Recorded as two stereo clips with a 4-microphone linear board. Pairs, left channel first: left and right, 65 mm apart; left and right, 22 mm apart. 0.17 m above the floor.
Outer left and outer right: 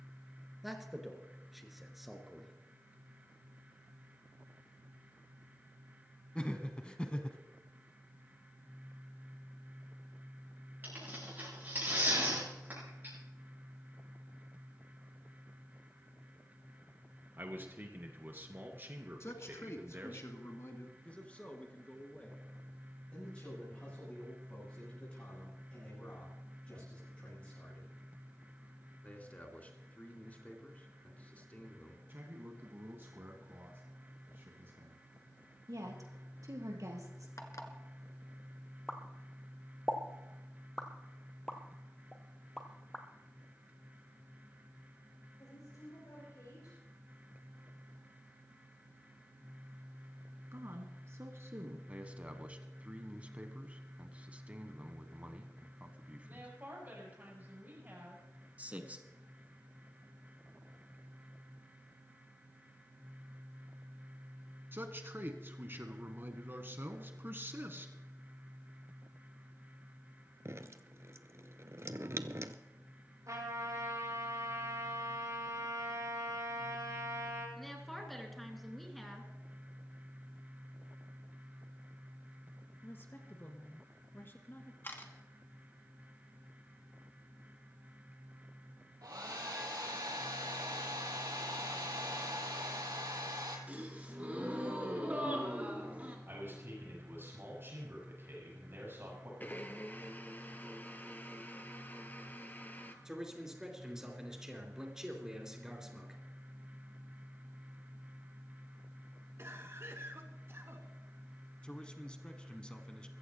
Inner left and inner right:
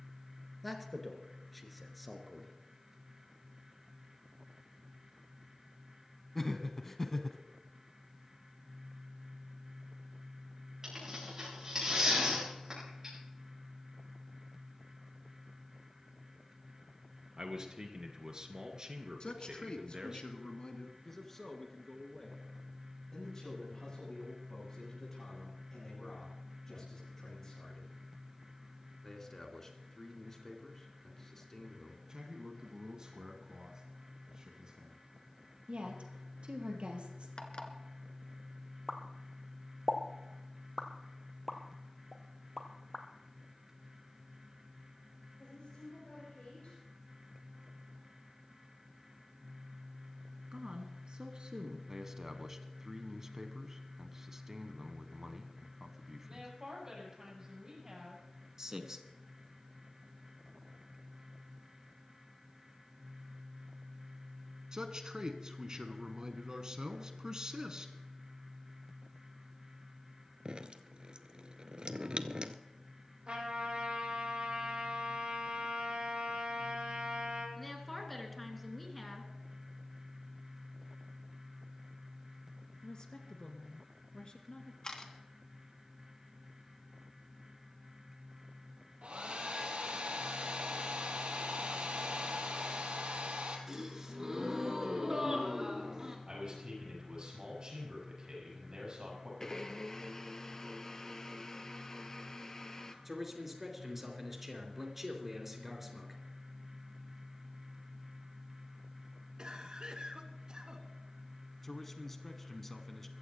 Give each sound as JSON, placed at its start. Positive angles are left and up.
{"t": 0.6, "sound": "a man speaking", "side_deg": -5, "distance_m": 2.5}
{"t": 6.3, "sound": "laughter", "side_deg": 15, "distance_m": 1.1}
{"t": 10.8, "sound": "tearing paper", "side_deg": -30, "distance_m": 7.5}
{"t": 17.4, "sound": "a man speaking", "side_deg": -30, "distance_m": 2.0}
{"t": 19.2, "sound": "a man speaking", "side_deg": 45, "distance_m": 2.0}
{"t": 21.0, "sound": "a man speaking", "side_deg": 25, "distance_m": 2.0}
{"t": 23.1, "sound": "a man speaking", "side_deg": 20, "distance_m": 9.0}
{"t": 29.0, "sound": "a man speaking", "side_deg": 25, "distance_m": 2.5}
{"t": 32.1, "sound": "a man speaking", "side_deg": -40, "distance_m": 1.7}
{"t": 35.7, "sound": "a woman speaking", "side_deg": -60, "distance_m": 3.5}
{"t": 37.4, "sound": "an alarm clock", "side_deg": 55, "distance_m": 1.5}
{"t": 38.9, "sound": "a pop", "side_deg": 10, "distance_m": 2.0}
{"t": 45.4, "sound": "a woman speaking", "side_deg": 60, "distance_m": 6.0}
{"t": 50.5, "sound": "a woman speaking", "side_deg": -45, "distance_m": 1.4}
{"t": 51.9, "sound": "a man speaking", "side_deg": -20, "distance_m": 1.1}
{"t": 56.2, "sound": "a woman speaking", "side_deg": -30, "distance_m": 7.0}
{"t": 58.6, "sound": "a man speaking", "side_deg": -20, "distance_m": 1.4}
{"t": 64.7, "sound": "a man speaking", "side_deg": -35, "distance_m": 1.5}
{"t": 70.5, "sound": "dripping", "side_deg": -45, "distance_m": 0.7}
{"t": 73.3, "sound": "a trumpet", "side_deg": -60, "distance_m": 6.0}
{"t": 77.6, "sound": "a woman speaking", "side_deg": 0, "distance_m": 2.5}
{"t": 82.8, "sound": "a woman speaking", "side_deg": 35, "distance_m": 2.5}
{"t": 84.8, "sound": "a camera shutter", "side_deg": 35, "distance_m": 2.0}
{"t": 89.0, "sound": "a hair dryer", "side_deg": -80, "distance_m": 2.5}
{"t": 93.7, "sound": "a gasp", "side_deg": -25, "distance_m": 3.0}
{"t": 96.3, "sound": "a man speaking", "side_deg": -35, "distance_m": 7.5}
{"t": 99.4, "sound": "a blender", "side_deg": 30, "distance_m": 1.3}
{"t": 103.0, "sound": "a man speaking", "side_deg": -5, "distance_m": 3.0}
{"t": 109.4, "sound": "a cough", "side_deg": -40, "distance_m": 2.0}
{"t": 111.6, "sound": "a man speaking", "side_deg": 15, "distance_m": 1.2}